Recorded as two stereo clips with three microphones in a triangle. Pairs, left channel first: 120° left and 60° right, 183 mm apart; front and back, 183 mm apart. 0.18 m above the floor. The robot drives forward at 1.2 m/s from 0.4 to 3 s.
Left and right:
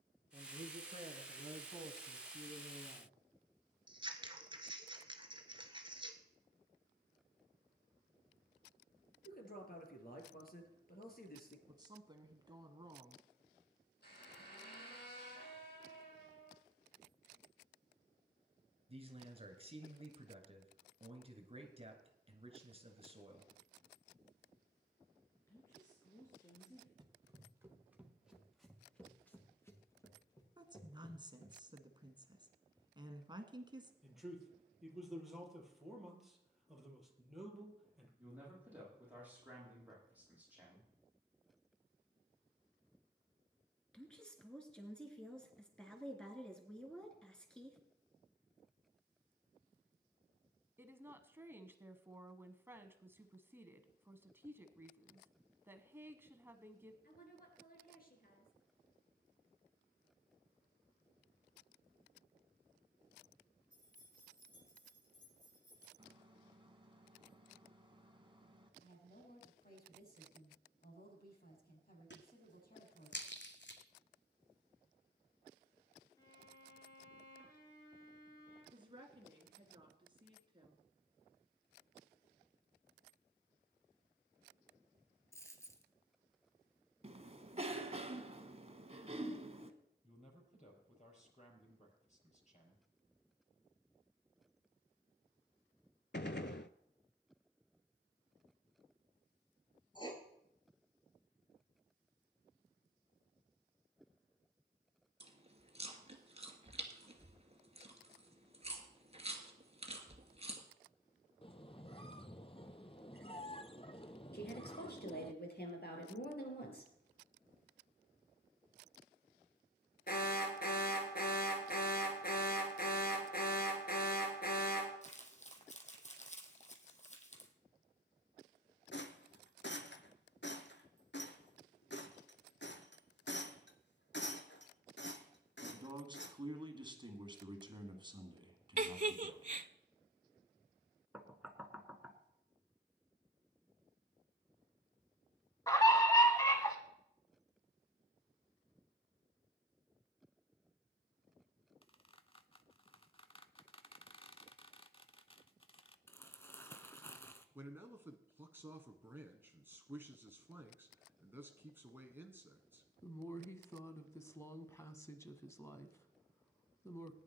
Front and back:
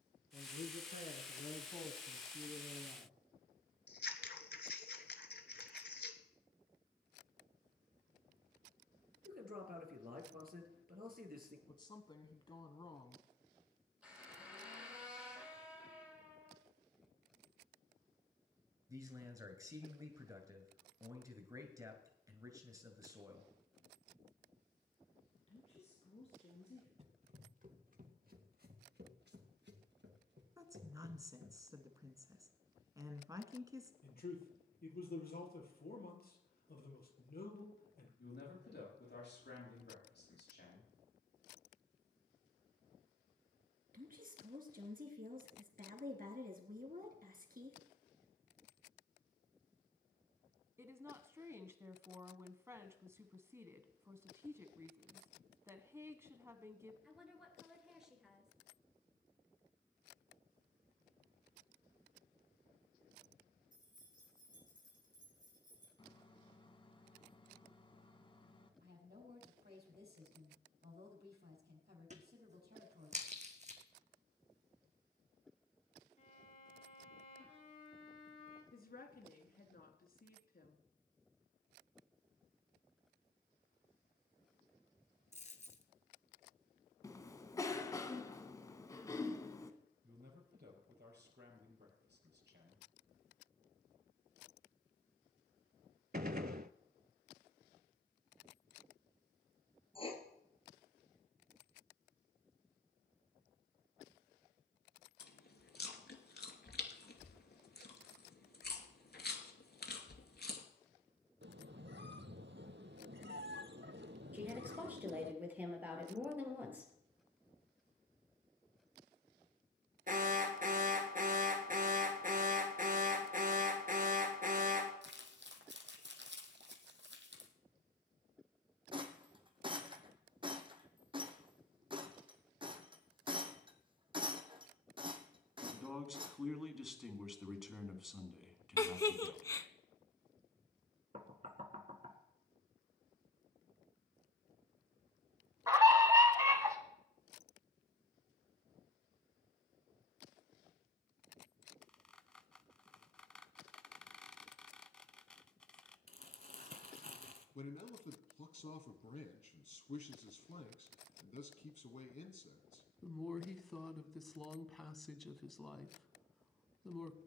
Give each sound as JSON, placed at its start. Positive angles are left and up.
{"t": 0.3, "sound": "a man speaking", "azimuth_deg": -10, "distance_m": 3.0}
{"t": 3.9, "sound": "scissors", "azimuth_deg": 0, "distance_m": 1.4}
{"t": 9.2, "sound": "a man speaking", "azimuth_deg": 150, "distance_m": 3.5}
{"t": 11.7, "sound": "a woman speaking", "azimuth_deg": -25, "distance_m": 1.1}
{"t": 14.0, "sound": "a squeak", "azimuth_deg": 95, "distance_m": 4.0}
{"t": 18.9, "sound": "a man speaking", "azimuth_deg": -110, "distance_m": 2.0}
{"t": 25.5, "sound": "a woman speaking", "azimuth_deg": 50, "distance_m": 3.0}
{"t": 27.0, "sound": "running footsteps", "azimuth_deg": -130, "distance_m": 2.5}
{"t": 30.6, "sound": "a woman speaking", "azimuth_deg": -115, "distance_m": 1.5}
{"t": 34.0, "sound": "a man speaking", "azimuth_deg": 30, "distance_m": 4.5}
{"t": 38.2, "sound": "a man speaking", "azimuth_deg": 20, "distance_m": 9.5}
{"t": 43.9, "sound": "a woman speaking", "azimuth_deg": -155, "distance_m": 3.0}
{"t": 50.8, "sound": "a woman speaking", "azimuth_deg": -120, "distance_m": 1.2}
{"t": 57.0, "sound": "a woman speaking", "azimuth_deg": 95, "distance_m": 3.5}
{"t": 63.7, "sound": "keys jangling", "azimuth_deg": 115, "distance_m": 6.5}
{"t": 66.0, "sound": "a microwave", "azimuth_deg": -30, "distance_m": 1.6}
{"t": 68.8, "sound": "a woman speaking", "azimuth_deg": 155, "distance_m": 5.5}
{"t": 72.1, "sound": "a crack", "azimuth_deg": 130, "distance_m": 1.7}
{"t": 76.2, "sound": "a violin", "azimuth_deg": 50, "distance_m": 9.0}
{"t": 78.7, "sound": "a woman speaking", "azimuth_deg": 0, "distance_m": 3.0}
{"t": 85.3, "sound": "a dropped coin", "azimuth_deg": 50, "distance_m": 1.2}
{"t": 87.0, "sound": "a cough", "azimuth_deg": -60, "distance_m": 1.2}
{"t": 90.0, "sound": "a man speaking", "azimuth_deg": 170, "distance_m": 5.0}
{"t": 96.1, "sound": "a gunshot", "azimuth_deg": 145, "distance_m": 0.6}
{"t": 100.0, "sound": "writing", "azimuth_deg": 60, "distance_m": 2.5}
{"t": 105.2, "sound": "chewing", "azimuth_deg": -10, "distance_m": 2.0}
{"t": 111.4, "sound": "a squeak", "azimuth_deg": 180, "distance_m": 0.7}
{"t": 114.3, "sound": "a woman speaking", "azimuth_deg": 100, "distance_m": 4.0}
{"t": 120.1, "sound": "an alarm", "azimuth_deg": 145, "distance_m": 2.0}
{"t": 125.0, "sound": "crumpling", "azimuth_deg": 170, "distance_m": 2.5}
{"t": 128.9, "sound": "a rattle", "azimuth_deg": 115, "distance_m": 1.3}
{"t": 135.6, "sound": "a man speaking", "azimuth_deg": -95, "distance_m": 1.9}
{"t": 138.8, "sound": "a giggle", "azimuth_deg": -65, "distance_m": 0.6}
{"t": 141.1, "sound": "knocking", "azimuth_deg": -140, "distance_m": 1.4}
{"t": 145.7, "sound": "a scream", "azimuth_deg": 150, "distance_m": 1.0}
{"t": 151.8, "sound": "a squeak", "azimuth_deg": 85, "distance_m": 0.6}
{"t": 156.1, "sound": "crumpling", "azimuth_deg": -165, "distance_m": 1.2}
{"t": 157.6, "sound": "a man speaking", "azimuth_deg": 10, "distance_m": 1.4}
{"t": 163.0, "sound": "a woman speaking", "azimuth_deg": 85, "distance_m": 1.1}